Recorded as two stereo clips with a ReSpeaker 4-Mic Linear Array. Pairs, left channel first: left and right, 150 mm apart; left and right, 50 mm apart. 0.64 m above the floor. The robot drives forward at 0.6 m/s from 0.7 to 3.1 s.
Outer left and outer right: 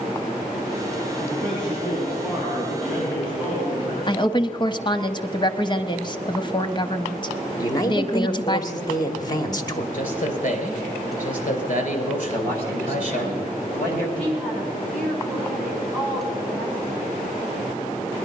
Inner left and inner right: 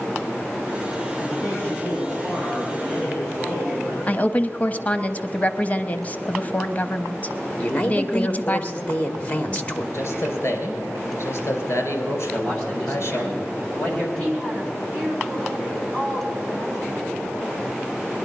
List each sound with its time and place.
1.2 s a man speaking: 10° left (ahead or behind), 4.5 m; by 4.0 s 5° left (ahead or behind), 5.5 m
4.1 s a woman speaking: 30° left (ahead or behind), 0.6 m
7.6 s a man speaking: 25° left (ahead or behind), 1.1 m
9.9 s a man speaking: 55° left (ahead or behind), 2.5 m
12.3 s a man speaking: 15° left (ahead or behind), 3.5 m
14.2 s a woman speaking: 10° left (ahead or behind), 5 m